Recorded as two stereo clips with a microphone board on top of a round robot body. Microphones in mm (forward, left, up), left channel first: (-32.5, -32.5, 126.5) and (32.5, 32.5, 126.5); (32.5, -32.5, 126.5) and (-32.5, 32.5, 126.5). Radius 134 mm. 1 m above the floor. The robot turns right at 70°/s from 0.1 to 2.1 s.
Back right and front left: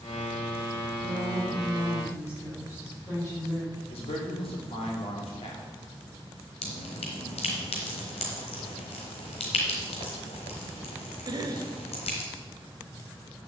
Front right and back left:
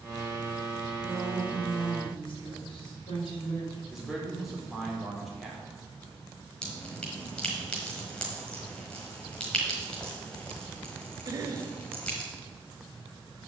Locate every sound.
1.0 s a woman speaking: 150° right, 5 m; by 3.8 s 75° right, 5 m
3.9 s a man speaking: 135° right, 3.5 m
6.6 s dripping: 125° right, 1.2 m
11.2 s a cough: 85° left, 1.6 m